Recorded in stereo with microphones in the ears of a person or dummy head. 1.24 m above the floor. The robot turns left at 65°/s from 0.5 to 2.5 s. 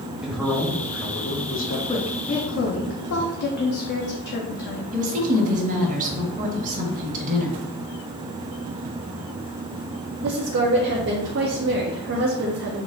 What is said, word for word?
In her own, however, was different. Aunt Chloe, cloth dipped in spirits of turpentine. He was thinking of these matters when Porth was summoned to dinner. Missus Garbutt had been twice married, her husbands having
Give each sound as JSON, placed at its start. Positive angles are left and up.
{"t": 0.2, "sound": "a man speaking", "azimuth_deg": 180, "distance_m": 1.0}
{"t": 1.9, "sound": "a woman speaking", "side_deg": 25, "distance_m": 0.6}
{"t": 4.9, "sound": "a woman speaking", "side_deg": -50, "distance_m": 1.3}
{"t": 10.2, "sound": "a woman speaking", "side_deg": -60, "distance_m": 0.5}